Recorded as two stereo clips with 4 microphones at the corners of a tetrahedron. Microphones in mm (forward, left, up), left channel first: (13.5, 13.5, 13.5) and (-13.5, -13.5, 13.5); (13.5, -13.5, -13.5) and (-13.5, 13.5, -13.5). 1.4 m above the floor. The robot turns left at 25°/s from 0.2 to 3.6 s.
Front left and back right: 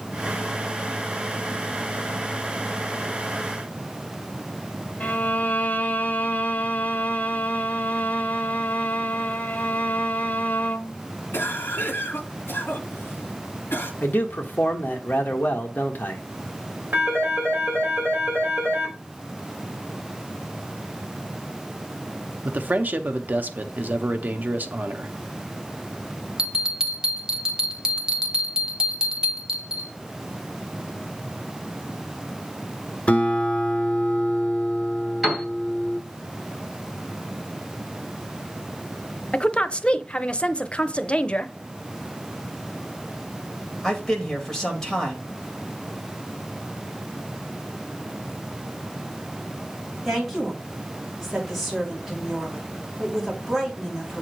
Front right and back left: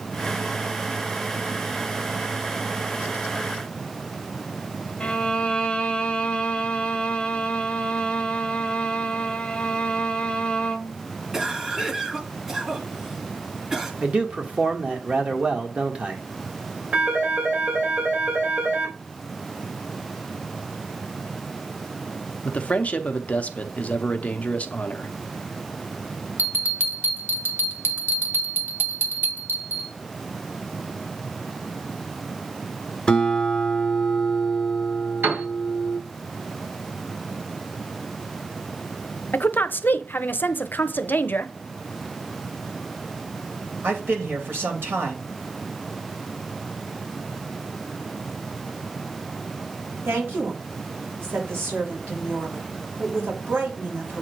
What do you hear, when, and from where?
5.0 s a violin: 15° left, 0.7 m
11.3 s a cough: 60° left, 1.8 m
14.0 s a man speaking: 80° left, 1.4 m
16.9 s a phone ringing: straight behind, 3.5 m
22.4 s a man speaking: 95° right, 0.9 m
26.4 s a bell: 155° left, 1.4 m
33.1 s a guitar: 15° left, 1.2 m
35.2 s a piano: 145° left, 3.5 m
39.3 s a woman speaking: 15° right, 0.6 m
43.8 s a man speaking: 125° left, 2.5 m
50.0 s a woman speaking: 145° left, 4 m